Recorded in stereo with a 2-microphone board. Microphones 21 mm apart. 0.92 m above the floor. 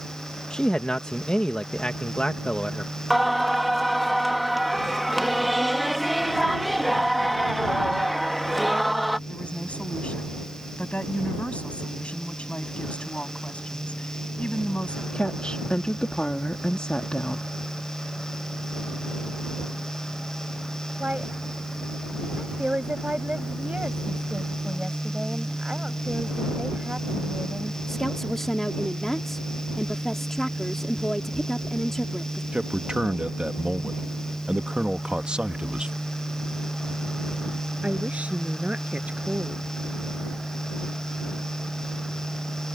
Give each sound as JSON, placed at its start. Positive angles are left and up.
{"t": 0.5, "sound": "a man speaking", "side_deg": 45}
{"t": 3.1, "sound": "singing", "side_deg": -5}
{"t": 9.3, "sound": "a woman speaking", "side_deg": 60}
{"t": 15.1, "sound": "a woman speaking", "side_deg": 55}
{"t": 21.0, "sound": "a woman speaking", "side_deg": -65}
{"t": 27.9, "sound": "a woman speaking", "side_deg": 10}
{"t": 32.5, "sound": "a man speaking", "side_deg": -45}
{"t": 37.8, "sound": "a woman speaking", "side_deg": -80}